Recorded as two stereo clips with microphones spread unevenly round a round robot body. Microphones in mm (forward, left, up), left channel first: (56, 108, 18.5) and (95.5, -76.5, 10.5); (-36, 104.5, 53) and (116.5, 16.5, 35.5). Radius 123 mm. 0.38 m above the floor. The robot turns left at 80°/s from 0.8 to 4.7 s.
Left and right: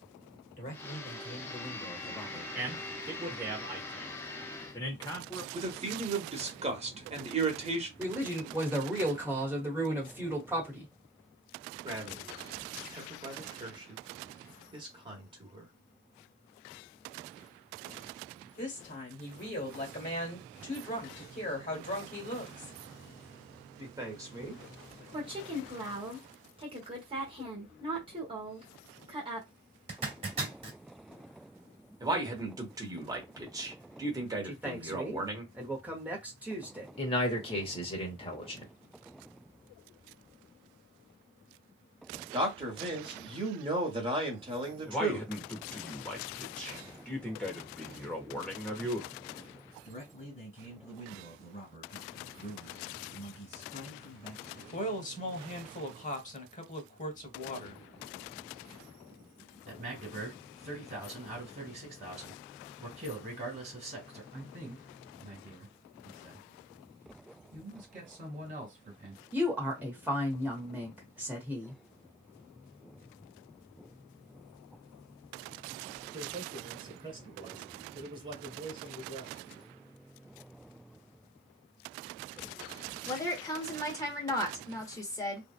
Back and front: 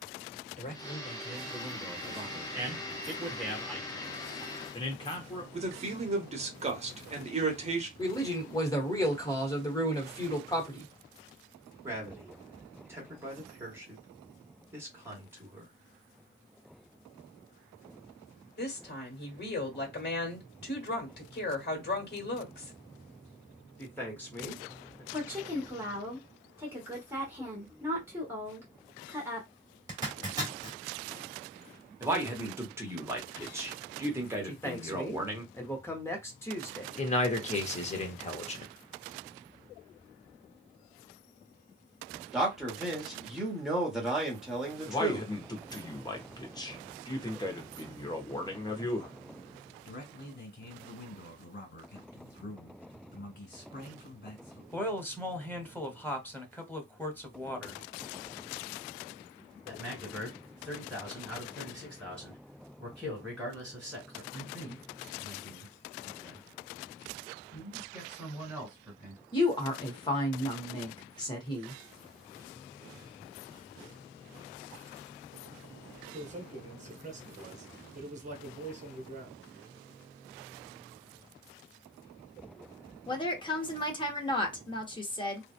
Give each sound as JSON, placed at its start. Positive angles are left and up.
{"t": 0.6, "sound": "a man speaking", "azimuth_deg": 135, "distance_m": 1.3}
{"t": 2.5, "sound": "a man speaking", "azimuth_deg": -40, "distance_m": 0.8}
{"t": 5.5, "sound": "a man speaking", "azimuth_deg": -45, "distance_m": 1.0}
{"t": 8.0, "sound": "a man speaking", "azimuth_deg": -145, "distance_m": 1.2}
{"t": 11.8, "sound": "a man speaking", "azimuth_deg": -80, "distance_m": 1.3}
{"t": 18.6, "sound": "a woman speaking", "azimuth_deg": 150, "distance_m": 1.5}
{"t": 23.8, "sound": "a man speaking", "azimuth_deg": -130, "distance_m": 1.2}
{"t": 25.1, "sound": "a woman speaking", "azimuth_deg": -85, "distance_m": 1.5}
{"t": 29.9, "sound": "a zipper", "azimuth_deg": -70, "distance_m": 1.6}
{"t": 32.0, "sound": "a man speaking", "azimuth_deg": -60, "distance_m": 0.9}
{"t": 34.4, "sound": "a man speaking", "azimuth_deg": -140, "distance_m": 0.9}
{"t": 37.0, "sound": "a man speaking", "azimuth_deg": 140, "distance_m": 0.9}
{"t": 42.3, "sound": "a man speaking", "azimuth_deg": -105, "distance_m": 1.2}
{"t": 44.9, "sound": "a man speaking", "azimuth_deg": -175, "distance_m": 0.8}
{"t": 49.9, "sound": "a man speaking", "azimuth_deg": 155, "distance_m": 1.9}
{"t": 54.7, "sound": "a man speaking", "azimuth_deg": 70, "distance_m": 1.2}
{"t": 59.7, "sound": "a man speaking", "azimuth_deg": -115, "distance_m": 1.9}
{"t": 64.3, "sound": "a man speaking", "azimuth_deg": -105, "distance_m": 1.9}
{"t": 69.3, "sound": "a woman speaking", "azimuth_deg": -150, "distance_m": 0.9}
{"t": 76.1, "sound": "a man speaking", "azimuth_deg": -30, "distance_m": 1.4}
{"t": 83.1, "sound": "a woman speaking", "azimuth_deg": 150, "distance_m": 1.0}